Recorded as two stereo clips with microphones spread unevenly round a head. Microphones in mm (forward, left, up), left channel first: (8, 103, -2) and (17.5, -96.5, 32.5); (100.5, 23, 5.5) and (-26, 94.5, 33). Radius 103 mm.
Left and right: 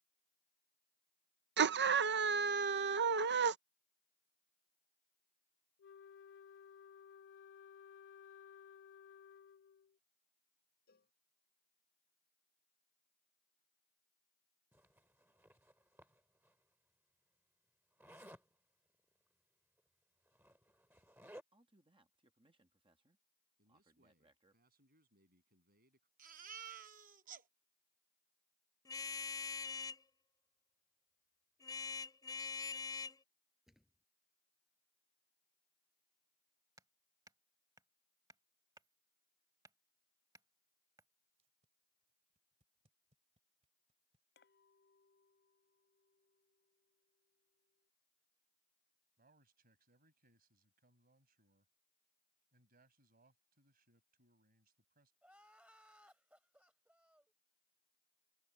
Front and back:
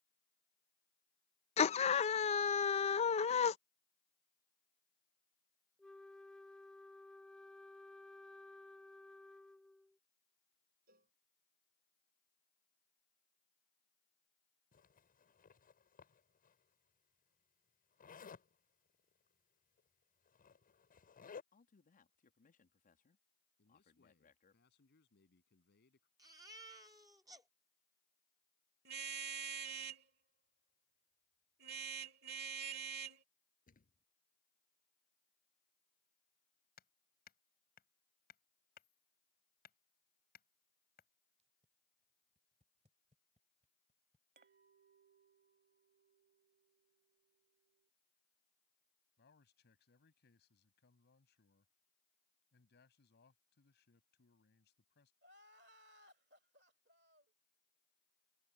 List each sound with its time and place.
1.6 s a scream: 55° right
5.8 s a flute: 65° left
10.9 s a cowbell: 140° left
14.7 s a zipper: 5° right
21.5 s a man speaking: 20° right
23.6 s a man speaking: 45° right
26.2 s a baby crying: 135° right
28.9 s a car horn: 170° left
33.7 s a thud: straight ahead
36.8 s hammering: 15° right
41.4 s tape being pulled: 150° right
44.4 s a clink: 140° left
49.2 s a man speaking: 40° right
55.2 s crying: 170° right